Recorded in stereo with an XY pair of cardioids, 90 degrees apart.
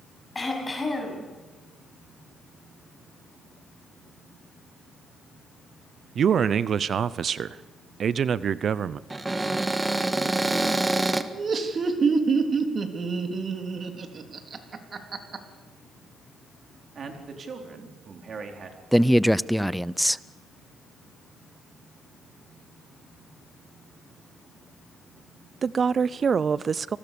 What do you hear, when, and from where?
0.3 s throat clearing: 20° left, 6.5 m
6.2 s a man speaking: 55° right, 0.7 m
9.1 s a cupboard door: 20° right, 1.7 m
11.3 s laughter: 50° right, 3.5 m
16.9 s a man speaking: 55° right, 4.5 m
18.9 s a man speaking: straight ahead, 0.6 m
25.6 s a woman speaking: 45° right, 0.6 m